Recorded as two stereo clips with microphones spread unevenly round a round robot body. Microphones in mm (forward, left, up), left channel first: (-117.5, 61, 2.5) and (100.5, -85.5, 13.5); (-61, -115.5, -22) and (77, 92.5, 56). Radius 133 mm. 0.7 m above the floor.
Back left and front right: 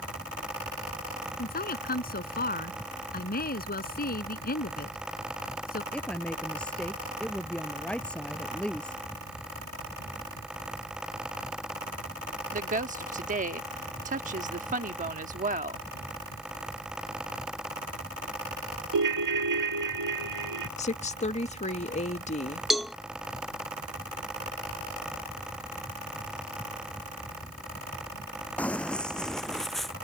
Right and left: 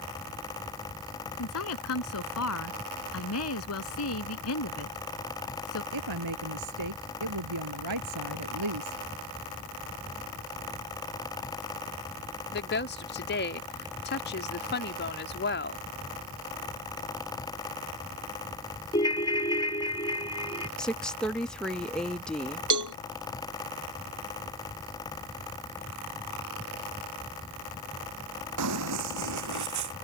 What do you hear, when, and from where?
1.4 s a woman speaking: 155° right
5.9 s a woman speaking: 60° left
12.5 s a woman speaking: 95° right
18.9 s a ringtone: 50° right
20.8 s a woman speaking: straight behind
22.7 s a cowbell: 55° left
28.6 s running footsteps: 60° left; by 29.9 s 55° left